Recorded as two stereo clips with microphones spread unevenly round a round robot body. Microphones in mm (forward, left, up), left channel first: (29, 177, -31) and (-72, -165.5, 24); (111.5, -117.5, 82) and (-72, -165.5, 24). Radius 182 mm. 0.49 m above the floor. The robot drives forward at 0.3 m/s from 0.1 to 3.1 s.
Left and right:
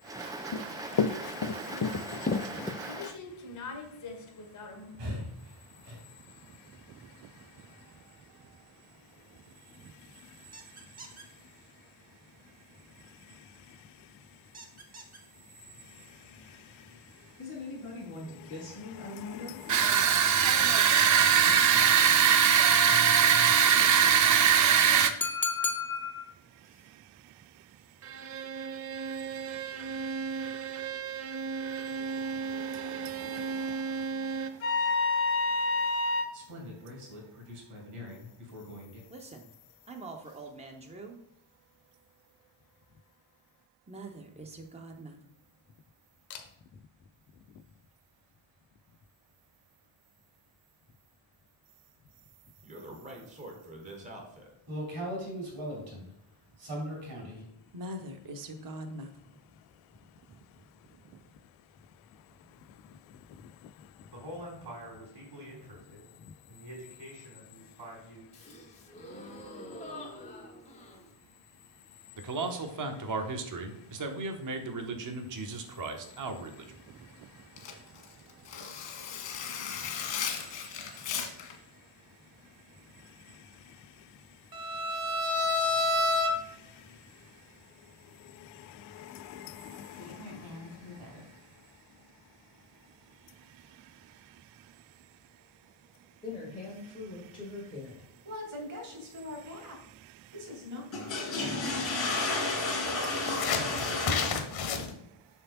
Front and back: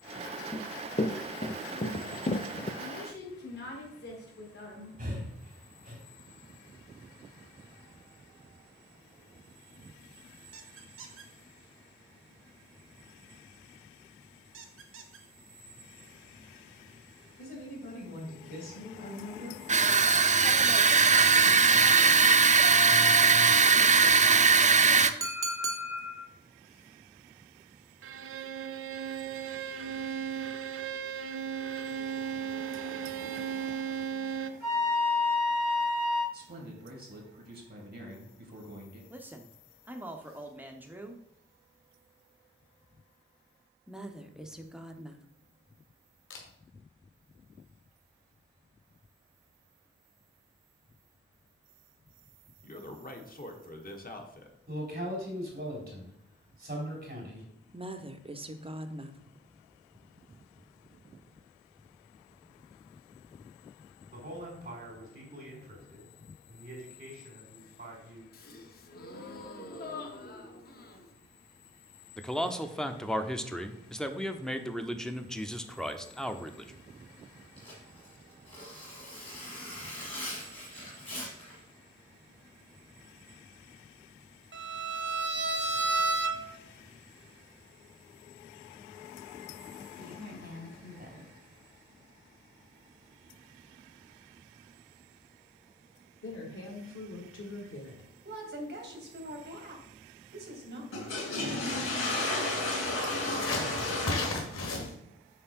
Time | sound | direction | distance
0.5 | running footsteps | 70° left | 0.9 m
2.8 | a woman speaking | 60° left | 2.0 m
5.0 | breathing | 120° right | 3 m
10.5 | a squeak | 175° right | 1.1 m
17.4 | a woman speaking | 15° left | 3 m
19.7 | crushing | 145° right | 0.7 m
25.2 | a clink | 150° left | 0.8 m
28.0 | a violin | 160° right | 0.5 m
34.6 | a flute | 75° left | 2 m
36.3 | a man speaking | 150° right | 3 m
39.1 | a man speaking | straight behind | 0.7 m
43.9 | a woman speaking | 175° right | 0.7 m
46.3 | a camera shutter | 45° left | 1.3 m
52.6 | a man speaking | 30° right | 1.7 m
54.7 | a man speaking | 135° right | 4 m
57.7 | a woman speaking | 135° right | 1.0 m
64.1 | a man speaking | 135° right | 4 m
68.3 | a gasp | 35° left | 0.9 m
72.2 | a man speaking | 90° right | 1.0 m
77.6 | tearing paper | 90° left | 1.6 m
84.5 | a violin | 140° right | 1.3 m
90.0 | a woman speaking | 135° right | 4 m
96.2 | a woman speaking | 5° left | 1.6 m
98.2 | a woman speaking | 150° right | 3 m
100.9 | a toilet flushing | 20° left | 2.5 m
103.3 | scissors | 45° left | 1.1 m